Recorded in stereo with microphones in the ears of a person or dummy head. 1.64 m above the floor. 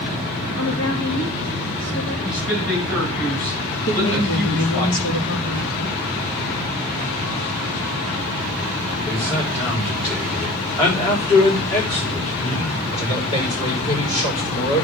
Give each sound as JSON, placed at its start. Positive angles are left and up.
{"t": 0.6, "sound": "a woman speaking", "side_deg": 60, "distance_m": 3.0}
{"t": 2.2, "sound": "a man speaking", "side_deg": 5, "distance_m": 7.0}
{"t": 3.9, "sound": "a woman speaking", "side_deg": 80, "distance_m": 4.0}
{"t": 9.1, "sound": "a man speaking", "side_deg": 20, "distance_m": 5.5}
{"t": 12.9, "sound": "a man speaking", "side_deg": 35, "distance_m": 5.5}